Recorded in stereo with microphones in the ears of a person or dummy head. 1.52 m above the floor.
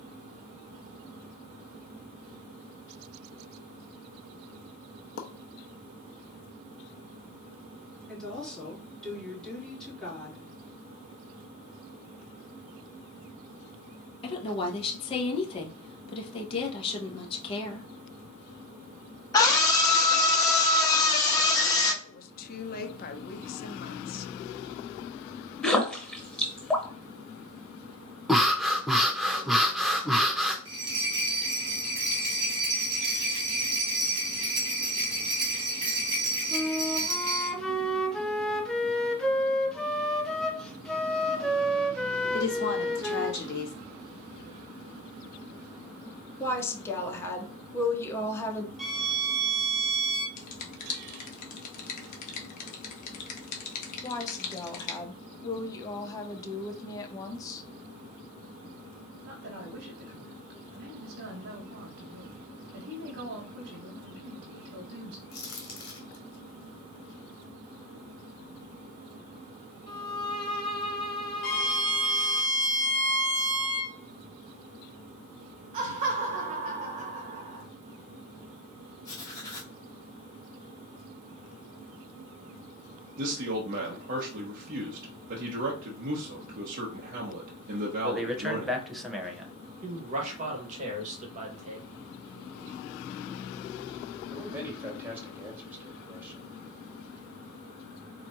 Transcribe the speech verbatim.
And also, do your duty to God. I don't know why they should say anything, but if they did, I shouldn't much care. It was too late by weeks and months. It is one of the tragedies. Why, said Galahad, will you all have a... Why, said Galahad, will you all have a do with me at once? Not that I wish it, Edward. The man has done no harm to me, and he may go on pushing them till doomsday. This the old man harshly refused, but he directed Muso to a certain hamlet in the valley. Well, they returned back to Samaria. Two rush-bottom chairs stood by the table. There were many fantastic answers to the question.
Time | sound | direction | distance
5.2 | a pop | 75° left (ahead or behind) | 0.7 m
8.1 | a woman speaking | centre (ahead or behind) | 2.5 m
14.2 | a woman speaking | 25° left (ahead or behind) | 1.2 m
19.3 | a scream | 15° left (ahead or behind) | 2.5 m
22.0 | a woman speaking | 50° left (ahead or behind) | 0.9 m
25.6 | a splash | 10° left (ahead or behind) | 0.8 m
28.3 | breathing | 5° left (ahead or behind) | 0.6 m
30.6 | a bell | 35° right (ahead or behind) | 2 m
36.5 | a flute | centre (ahead or behind) | 0.7 m
42.3 | a woman speaking | 65° left (ahead or behind) | 1.0 m
46.4 | a woman speaking | 10° left (ahead or behind) | 1.2 m
48.8 | a violin | 5° right (ahead or behind) | 1.2 m
50.4 | a finger snap | 45° left (ahead or behind) | 1.3 m
54.0 | a woman speaking | 15° left (ahead or behind) | 0.8 m
59.2 | a woman speaking | 55° right (ahead or behind) | 1.2 m
65.3 | a crack | 60° left (ahead or behind) | 1.3 m
69.9 | a violin | 20° left (ahead or behind) | 1.4 m
71.4 | a violin | 50° left (ahead or behind) | 0.8 m
75.7 | laughter | 35° right (ahead or behind) | 0.8 m
79.0 | writing | 20° left (ahead or behind) | 2.0 m
83.2 | a man speaking | 50° right (ahead or behind) | 1.0 m
88.0 | a man speaking | 5° right (ahead or behind) | 1.0 m
89.8 | a man speaking | 45° right (ahead or behind) | 1.5 m
94.3 | a man speaking | 15° right (ahead or behind) | 3 m